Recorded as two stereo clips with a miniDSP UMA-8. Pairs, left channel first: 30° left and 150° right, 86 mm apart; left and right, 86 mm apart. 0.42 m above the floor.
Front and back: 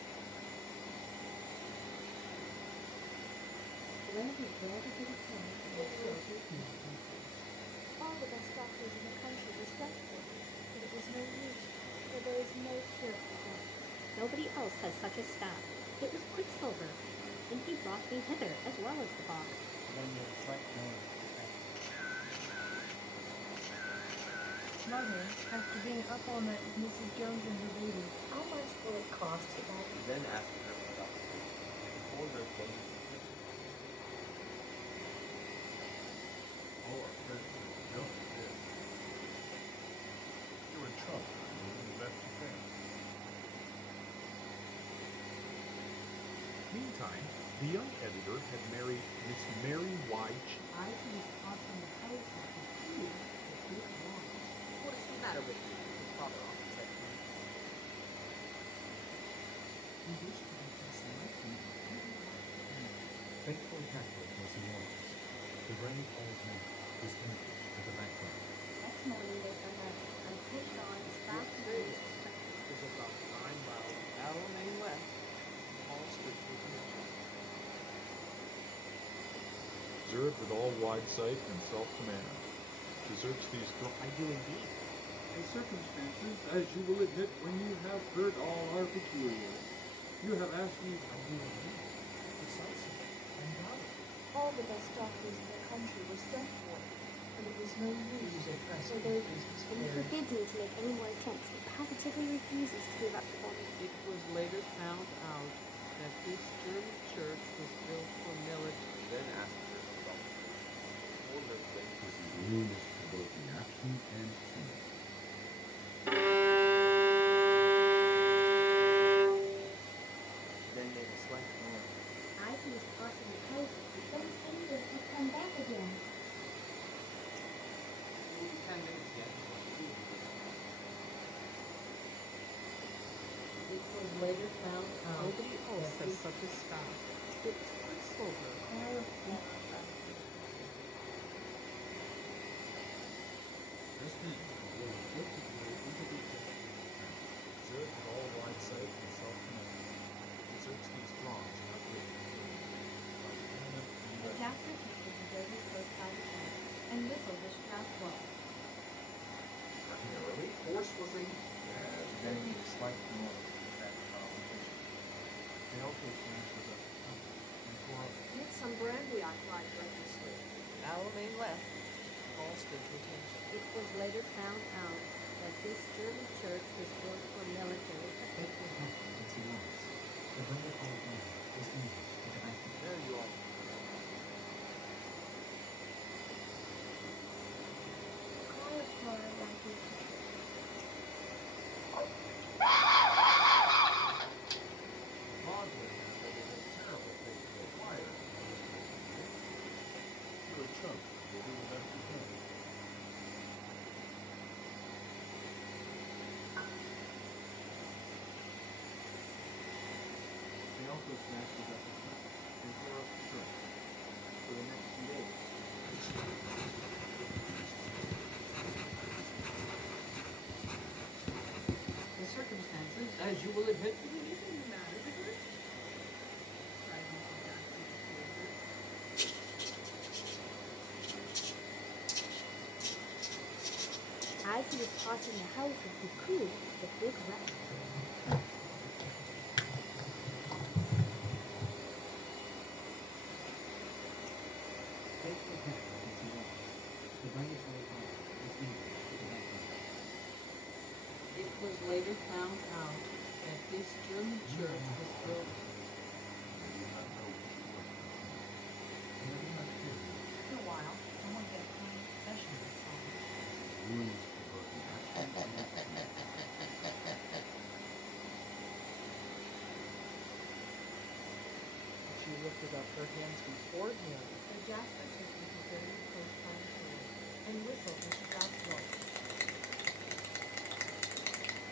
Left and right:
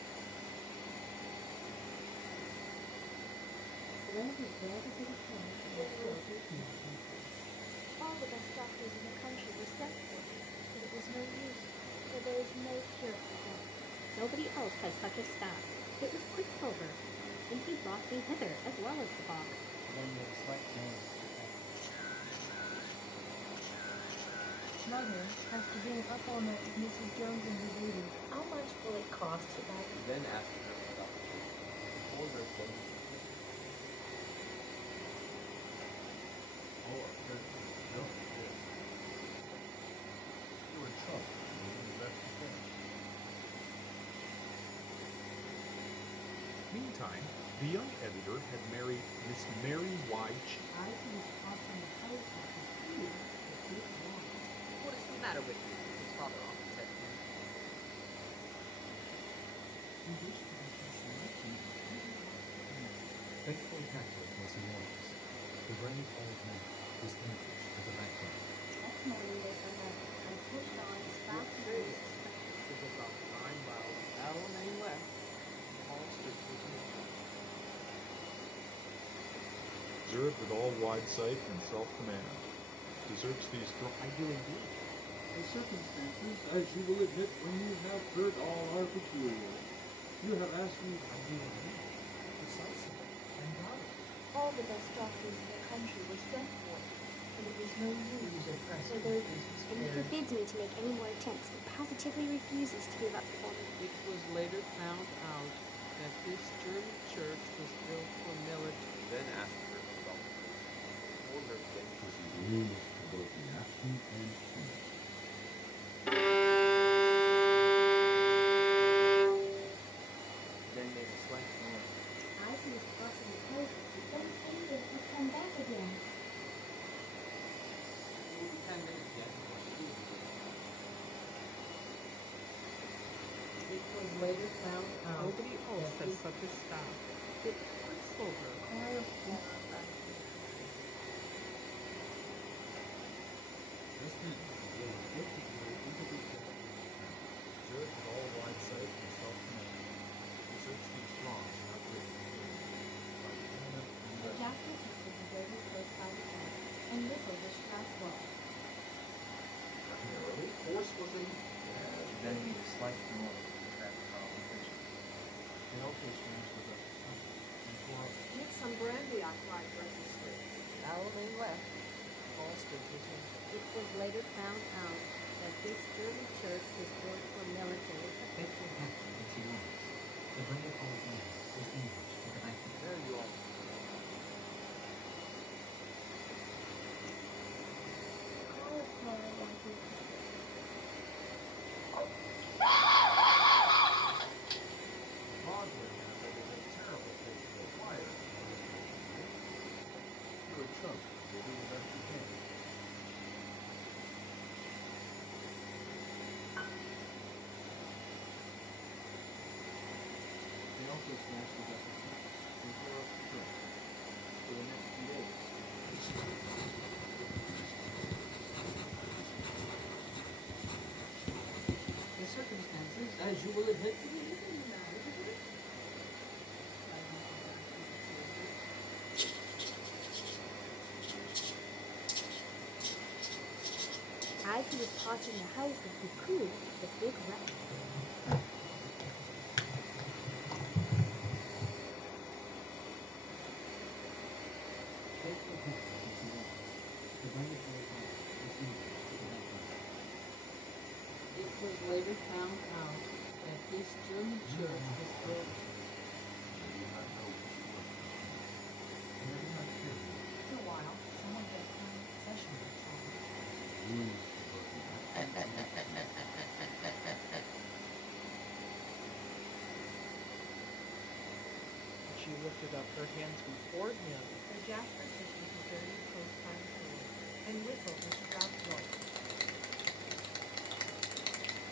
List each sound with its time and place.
4.0 s a woman speaking: 85° left, 4.5 m
5.6 s a woman speaking: 40° left, 1.9 m
8.0 s a woman speaking: 165° right, 1.1 m
14.2 s a woman speaking: 130° left, 0.8 m
19.8 s a man speaking: 100° left, 3 m
21.8 s a camera shutter: 105° left, 4.5 m
24.9 s a woman speaking: 100° left, 1.8 m
28.3 s a woman speaking: 170° left, 1.4 m
29.9 s a man speaking: 90° left, 3 m
36.8 s a man speaking: 75° left, 5 m
40.7 s a man speaking: 105° left, 2 m
46.7 s a man speaking: 170° left, 0.8 m
50.7 s a woman speaking: 90° left, 4 m
54.8 s a man speaking: straight ahead, 1.0 m
60.1 s a woman speaking: 70° left, 5 m
63.5 s a man speaking: 80° left, 1.5 m
68.8 s a woman speaking: 100° right, 1.7 m
71.3 s a man speaking: 110° right, 0.8 m
74.2 s a woman speaking: 115° left, 1.2 m
80.1 s a man speaking: 120° right, 0.7 m
84.0 s a man speaking: 75° right, 0.8 m
85.3 s a man speaking: 90° left, 5 m
91.1 s a man speaking: 55° left, 2.5 m
94.3 s a woman speaking: 135° right, 1.7 m
98.2 s a woman speaking: 140° right, 1.8 m
99.7 s a woman speaking: straight ahead, 0.9 m
103.8 s a woman speaking: 15° right, 0.8 m
109.0 s a man speaking: straight behind, 1.1 m
112.0 s a man speaking: 115° left, 4.5 m
116.1 s a violin: 160° left, 0.6 m
120.6 s a man speaking: 120° right, 1.1 m
122.4 s a woman speaking: 90° left, 5.5 m
124.1 s a woman speaking: 85° left, 3.5 m
128.3 s a man speaking: 65° left, 3.5 m
133.7 s a woman speaking: 60° left, 1.5 m
135.2 s a woman speaking: 135° right, 0.9 m
138.5 s a woman speaking: 15° right, 2 m
144.0 s a man speaking: 70° left, 4.5 m
147.6 s a man speaking: 40° left, 1.3 m
154.2 s a woman speaking: 100° left, 3 m
159.9 s a man speaking: 80° left, 5 m
162.1 s a man speaking: 15° right, 1.9 m
165.7 s a man speaking: 90° left, 3.5 m
168.3 s a woman speaking: 140° left, 1.5 m
170.8 s a woman speaking: 65° right, 1.1 m
173.5 s a woman speaking: 125° right, 0.9 m
178.4 s a man speaking: 155° right, 1.8 m
182.8 s a man speaking: 115° left, 1.0 m
188.4 s a woman speaking: 105° left, 5 m
191.9 s a scream: 70° left, 4.5 m
195.3 s a man speaking: 55° left, 3.5 m
200.5 s a man speaking: 40° left, 2.5 m
206.6 s a piano: 165° left, 1.6 m
210.8 s a man speaking: 85° left, 3.5 m
215.8 s writing: 105° left, 1.2 m
222.2 s a man speaking: 110° left, 3 m
224.0 s a woman speaking: 100° left, 4 m
229.2 s writing: 80° left, 5 m
234.4 s a woman speaking: 25° right, 0.9 m
237.5 s a drawer: 55° left, 1.7 m
245.2 s a man speaking: 95° left, 3.5 m
251.3 s a woman speaking: 110° left, 3.5 m
254.4 s a man speaking: 40° left, 2.5 m
260.4 s a man speaking: 95° left, 3.5 m
263.4 s a man speaking: 115° left, 4 m
265.1 s a squeak: 20° left, 1.4 m
272.1 s a woman speaking: 160° right, 1.0 m
274.5 s a woman speaking: 20° left, 2.0 m
277.9 s a finger snap: 85° left, 1.8 m